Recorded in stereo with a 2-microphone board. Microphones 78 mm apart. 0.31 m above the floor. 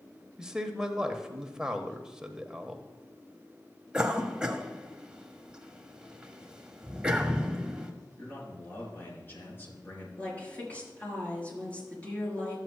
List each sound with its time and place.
0.4 s a man speaking: 10° right (ahead or behind), 0.9 m
3.9 s a cough: 10° right (ahead or behind), 1.3 m
8.2 s a man speaking: 30° left (ahead or behind), 4 m
10.2 s a woman speaking: 20° left (ahead or behind), 5 m